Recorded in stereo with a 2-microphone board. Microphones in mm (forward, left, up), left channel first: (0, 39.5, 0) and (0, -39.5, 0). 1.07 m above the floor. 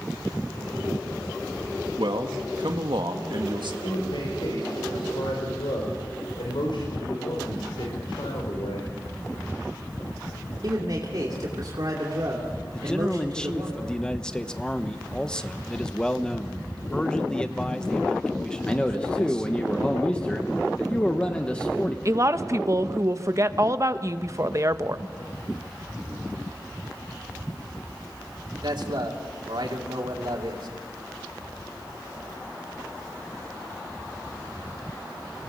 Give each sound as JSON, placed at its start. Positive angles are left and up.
{"t": 2.0, "sound": "a man speaking", "side_deg": -70, "distance_m": 1.5}
{"t": 3.8, "sound": "a man speaking", "side_deg": 80, "distance_m": 4.5}
{"t": 10.6, "sound": "a man speaking", "side_deg": -55, "distance_m": 2.5}
{"t": 12.7, "sound": "a man speaking", "side_deg": 10, "distance_m": 1.0}
{"t": 18.7, "sound": "a man speaking", "side_deg": 15, "distance_m": 1.0}
{"t": 22.1, "sound": "a woman speaking", "side_deg": -40, "distance_m": 0.9}
{"t": 28.6, "sound": "a man speaking", "side_deg": -70, "distance_m": 3.0}